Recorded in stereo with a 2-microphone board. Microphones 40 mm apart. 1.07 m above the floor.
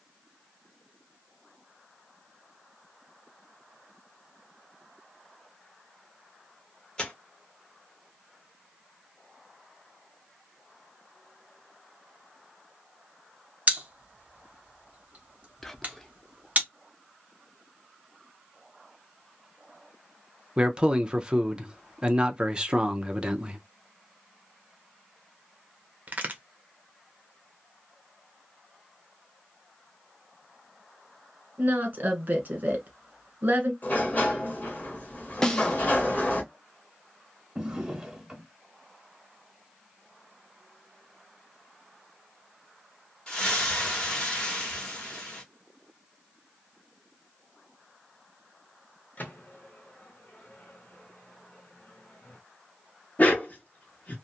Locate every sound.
7.0 s tearing paper: 20° left (ahead or behind), 0.8 m
13.7 s a pop: 40° right (ahead or behind), 1.0 m
15.6 s whispering: 10° left (ahead or behind), 0.5 m
20.6 s a man speaking: 25° right (ahead or behind), 0.5 m
26.1 s a crack: 40° right (ahead or behind), 0.6 m
31.6 s a woman speaking: 45° right (ahead or behind), 1.3 m
33.8 s a sliding door: 45° left (ahead or behind), 1.0 m
35.4 s a snare drum: 15° left (ahead or behind), 0.5 m
37.5 s a drawer: 15° right (ahead or behind), 0.9 m
43.3 s a splash: 25° left (ahead or behind), 1.2 m
49.2 s a microwave: 45° left (ahead or behind), 0.8 m
53.2 s a dog barking: 40° left (ahead or behind), 0.7 m